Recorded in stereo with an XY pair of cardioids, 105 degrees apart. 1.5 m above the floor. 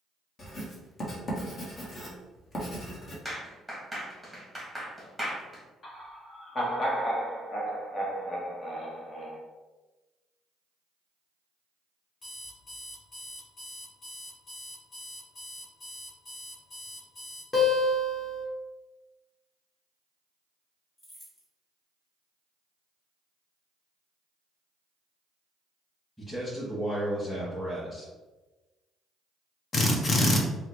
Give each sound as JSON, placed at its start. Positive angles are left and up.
{"t": 0.4, "sound": "writing", "azimuth_deg": 40, "distance_m": 1.1}
{"t": 3.2, "sound": "a clap", "azimuth_deg": 10, "distance_m": 1.8}
{"t": 5.8, "sound": "laughter", "azimuth_deg": 45, "distance_m": 1.3}
{"t": 12.2, "sound": "an alarm clock", "azimuth_deg": 30, "distance_m": 2.0}
{"t": 17.5, "sound": "a guitar", "azimuth_deg": 25, "distance_m": 1.4}
{"t": 21.0, "sound": "keys jangling", "azimuth_deg": 15, "distance_m": 1.3}
{"t": 26.2, "sound": "a man speaking", "azimuth_deg": 10, "distance_m": 1.9}
{"t": 29.7, "sound": "a drill", "azimuth_deg": 35, "distance_m": 0.6}